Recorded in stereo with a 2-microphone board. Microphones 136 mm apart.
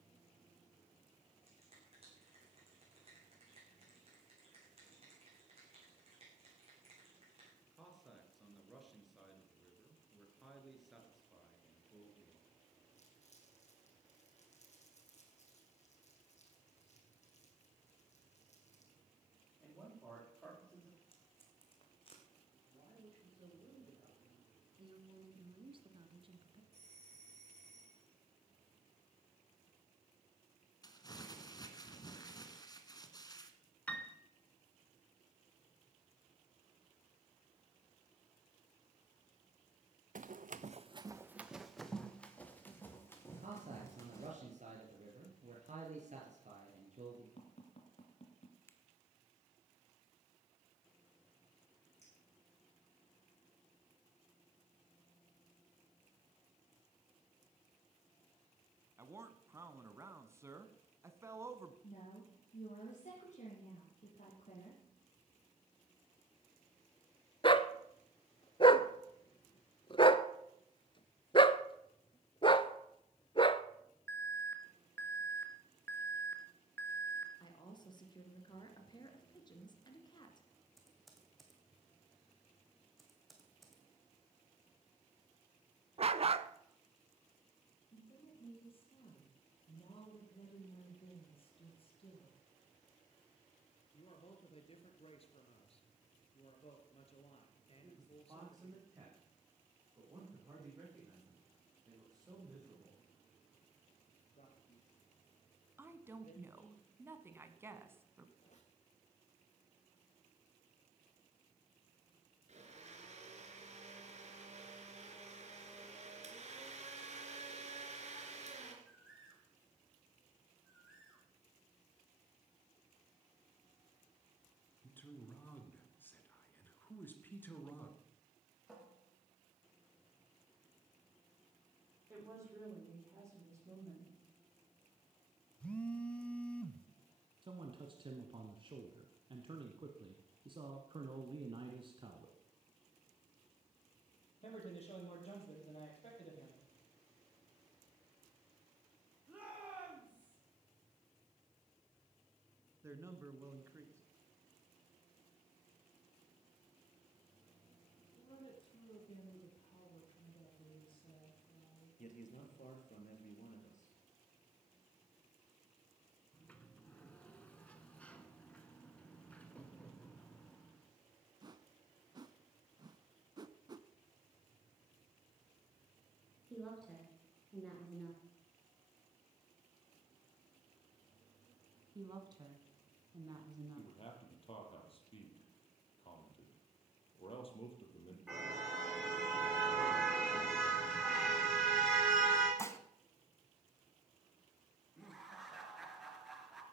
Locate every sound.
1.5 s a finger snap: 50° right (ahead or behind), 8.5 m
7.6 s a man speaking: centre (ahead or behind), 3 m
12.9 s crumpling: 60° left (ahead or behind), 4 m
19.6 s a man speaking: centre (ahead or behind), 7 m
21.1 s tape being pulled: 45° left (ahead or behind), 2.5 m
22.7 s a woman speaking: 45° right (ahead or behind), 8.5 m
24.8 s a woman speaking: 40° right (ahead or behind), 1.7 m
26.7 s a doorbell: 50° right (ahead or behind), 9.5 m
30.8 s crumpling: 30° left (ahead or behind), 1.5 m
33.9 s a piano: 10° left (ahead or behind), 1.5 m
40.1 s running footsteps: 75° right (ahead or behind), 1.0 m; by 44.3 s 20° left (ahead or behind), 4.5 m
43.3 s a man speaking: 60° right (ahead or behind), 3 m
47.4 s tapping: 55° left (ahead or behind), 1.9 m
48.7 s a finger snap: 20° left (ahead or behind), 1.1 m
52.0 s a clink: 60° right (ahead or behind), 8.5 m
59.0 s a man speaking: 20° right (ahead or behind), 1.0 m
61.8 s a woman speaking: 65° left (ahead or behind), 3.5 m
67.4 s a dog barking: 40° left (ahead or behind), 0.6 m
74.1 s an alarm: 20° left (ahead or behind), 2 m
77.4 s a woman speaking: 35° left (ahead or behind), 2 m
80.8 s typing on a keyboard: centre (ahead or behind), 3 m
86.0 s a dog barking: 50° right (ahead or behind), 0.6 m
87.9 s a woman speaking: 45° left (ahead or behind), 4 m
93.9 s a man speaking: 50° left (ahead or behind), 2 m
97.8 s a man speaking: 30° right (ahead or behind), 8.5 m
104.4 s a man speaking: 65° left (ahead or behind), 4 m
105.8 s a woman speaking: 20° right (ahead or behind), 1.3 m
108.4 s a squeak: 65° left (ahead or behind), 3 m
112.5 s a blender: 60° right (ahead or behind), 3 m
118.8 s a bird: centre (ahead or behind), 6.5 m
124.8 s a man speaking: 15° left (ahead or behind), 2 m
128.7 s a cupboard door: centre (ahead or behind), 7 m
132.1 s a woman speaking: 20° right (ahead or behind), 8.5 m
135.6 s a phone buzzing: 10° left (ahead or behind), 0.8 m
137.4 s a man speaking: 40° right (ahead or behind), 1.6 m
144.4 s a man speaking: 50° left (ahead or behind), 5.5 m
149.3 s a shout: 10° right (ahead or behind), 6.5 m
152.8 s a man speaking: 20° right (ahead or behind), 1.4 m
158.1 s a woman speaking: 40° left (ahead or behind), 2.5 m
162.0 s a man speaking: 70° left (ahead or behind), 3 m
166.3 s a sliding door: 10° left (ahead or behind), 1.3 m
171.4 s a whoosh: 30° right (ahead or behind), 0.6 m
176.5 s a woman speaking: 5° left (ahead or behind), 3 m
181.9 s a woman speaking: 30° right (ahead or behind), 1.7 m
183.8 s a man speaking: 45° left (ahead or behind), 3.5 m
188.3 s a car horn: 10° right (ahead or behind), 8 m
192.6 s dishes clattering: 20° left (ahead or behind), 1.0 m
195.0 s laughter: centre (ahead or behind), 3 m